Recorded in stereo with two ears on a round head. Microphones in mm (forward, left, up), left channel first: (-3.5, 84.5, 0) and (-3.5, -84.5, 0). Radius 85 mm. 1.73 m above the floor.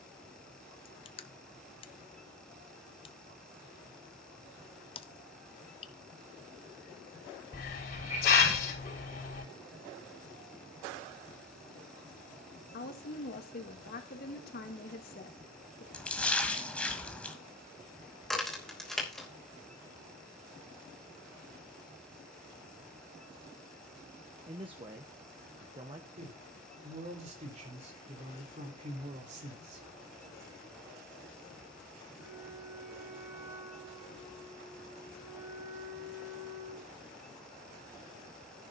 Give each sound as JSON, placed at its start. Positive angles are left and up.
{"t": 0.8, "sound": "crushing", "side_deg": 30, "distance_m": 0.7}
{"t": 7.5, "sound": "a hiss", "side_deg": 55, "distance_m": 4.5}
{"t": 12.7, "sound": "a woman speaking", "side_deg": 55, "distance_m": 2.5}
{"t": 15.9, "sound": "a splash", "side_deg": 5, "distance_m": 2.0}
{"t": 18.2, "sound": "a crack", "side_deg": 0, "distance_m": 3.0}
{"t": 24.5, "sound": "a man speaking", "side_deg": -25, "distance_m": 1.0}
{"t": 26.2, "sound": "a man speaking", "side_deg": -40, "distance_m": 4.0}
{"t": 32.2, "sound": "a flute", "side_deg": -15, "distance_m": 9.0}